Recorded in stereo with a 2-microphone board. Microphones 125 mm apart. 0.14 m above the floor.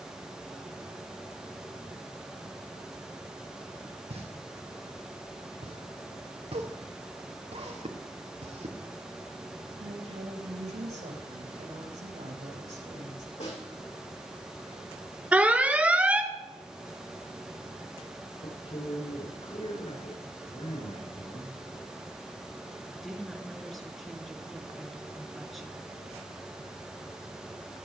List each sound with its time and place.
4.1 s a pop: 60° right (ahead or behind), 3 m
9.8 s a woman speaking: 80° right, 6 m
13.4 s a snare drum: 80° left, 8.5 m
15.3 s an alarm: 10° right (ahead or behind), 1.2 m
18.4 s a man speaking: 60° left (ahead or behind), 9 m
22.9 s a woman speaking: centre (ahead or behind), 2.5 m